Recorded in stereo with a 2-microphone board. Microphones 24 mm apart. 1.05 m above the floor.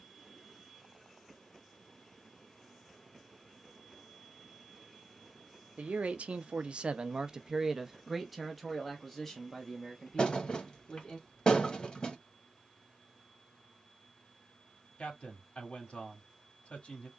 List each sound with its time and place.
5.8 s a man speaking: 80° right, 0.9 m; by 11.2 s 30° left (ahead or behind), 2.5 m
10.2 s a thud: 45° left (ahead or behind), 1.4 m
15.0 s a man speaking: 85° left, 2.5 m